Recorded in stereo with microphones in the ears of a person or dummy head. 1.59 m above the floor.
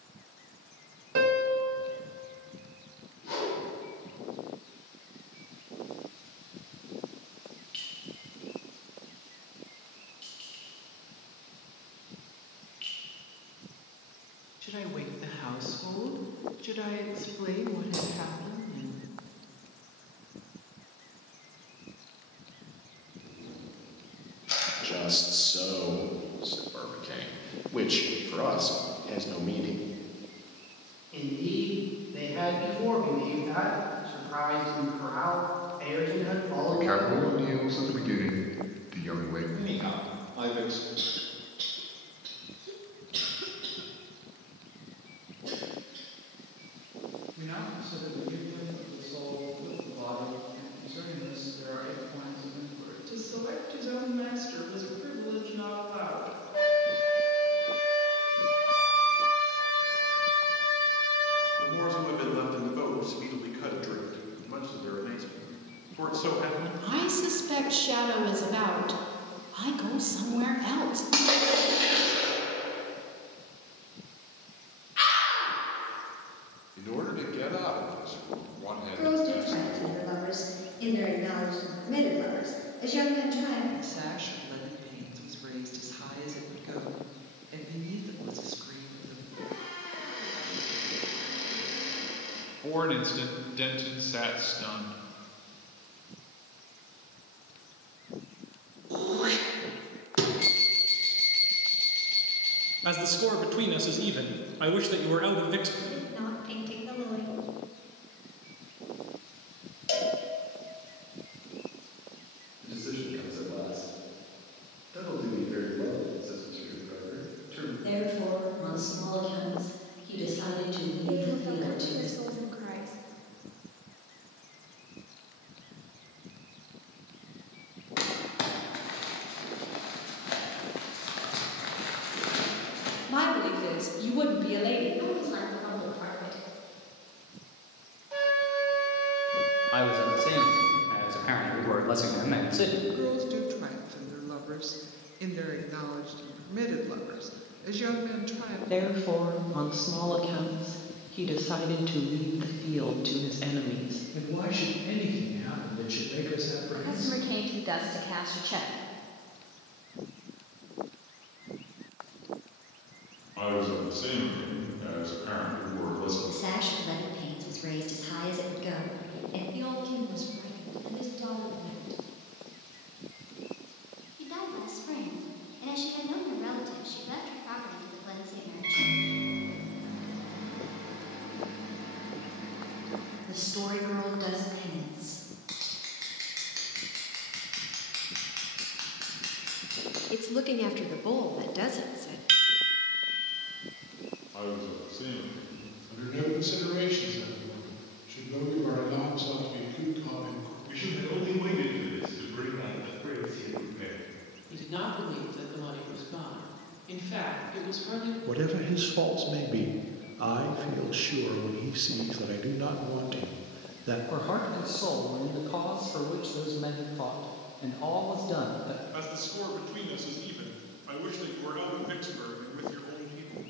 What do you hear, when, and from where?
1.1 s a piano: 60° right (ahead or behind), 0.8 m
3.2 s a whoosh: 55° left (ahead or behind), 1.9 m
7.7 s a clink: 5° left (ahead or behind), 1.3 m
14.6 s a woman speaking: 50° left (ahead or behind), 0.6 m
17.9 s a dropped coin: 20° right (ahead or behind), 2 m
23.2 s a camera shutter: 60° left (ahead or behind), 1.4 m
24.8 s a man speaking: centre (ahead or behind), 1.0 m
31.1 s a man speaking: 5° left (ahead or behind), 2 m
36.7 s a man speaking: centre (ahead or behind), 0.8 m
39.5 s a man speaking: 45° right (ahead or behind), 1.0 m
41.0 s a cough: 90° right, 0.5 m
47.4 s a man speaking: 40° right (ahead or behind), 0.7 m
53.1 s a woman speaking: 55° right (ahead or behind), 1.5 m
56.5 s a flute: 30° left (ahead or behind), 1.3 m
61.6 s a man speaking: 60° left (ahead or behind), 1.1 m
66.6 s a woman speaking: 30° right (ahead or behind), 0.8 m
71.1 s crushing: 25° right (ahead or behind), 1.2 m
75.0 s a scream: 65° left (ahead or behind), 1.7 m
76.8 s a man speaking: 35° left (ahead or behind), 0.9 m
79.0 s a woman speaking: 25° left (ahead or behind), 1.8 m
83.8 s a woman speaking: 70° right (ahead or behind), 0.7 m
89.3 s a squeak: 30° left (ahead or behind), 2 m
92.6 s a man speaking: 10° left (ahead or behind), 0.7 m
98.9 s throat clearing: 80° right, 0.6 m
100.4 s tapping: 45° left (ahead or behind), 2 m
102.8 s a man speaking: 70° right (ahead or behind), 0.6 m
105.8 s a woman speaking: 5° left (ahead or behind), 1.3 m
109.9 s a cowbell: 60° left (ahead or behind), 0.8 m
112.6 s a man speaking: 10° right (ahead or behind), 1.7 m
117.8 s a woman speaking: 60° left (ahead or behind), 1.4 m
121.1 s a woman speaking: 60° right (ahead or behind), 0.6 m
128.0 s crumpling: 65° left (ahead or behind), 0.7 m
133.1 s a woman speaking: 25° left (ahead or behind), 0.9 m
135.0 s a woman speaking: 65° left (ahead or behind), 1.4 m
138.1 s a flute: 5° right (ahead or behind), 1.6 m
139.7 s a man speaking: 50° left (ahead or behind), 0.7 m
142.9 s a woman speaking: 70° right (ahead or behind), 0.5 m
148.7 s a woman speaking: 10° left (ahead or behind), 0.6 m
154.1 s a man speaking: 70° left (ahead or behind), 0.8 m
156.7 s a woman speaking: 20° right (ahead or behind), 0.6 m
163.4 s a man speaking: 30° left (ahead or behind), 1.4 m
166.3 s a woman speaking: 55° left (ahead or behind), 0.6 m
169.5 s a woman speaking: 80° right, 1.0 m
174.2 s a woman speaking: 85° left, 1.0 m
178.6 s a microwave: 25° right (ahead or behind), 1.3 m
183.3 s a woman speaking: 20° right (ahead or behind), 1.0 m
185.5 s scissors: 20° right (ahead or behind), 0.8 m
190.1 s a woman speaking: 70° left (ahead or behind), 0.5 m
192.3 s a chime: 40° right (ahead or behind), 0.6 m
194.3 s a man speaking: 25° left (ahead or behind), 0.6 m
195.9 s a man speaking: 55° left (ahead or behind), 1.6 m
200.7 s a man speaking: 30° right (ahead or behind), 1.6 m
204.5 s a woman speaking: 35° left (ahead or behind), 1.6 m
208.3 s a man speaking: 75° right (ahead or behind), 0.5 m
214.1 s a man speaking: 30° left (ahead or behind), 0.5 m
218.9 s a man speaking: 75° right (ahead or behind), 0.9 m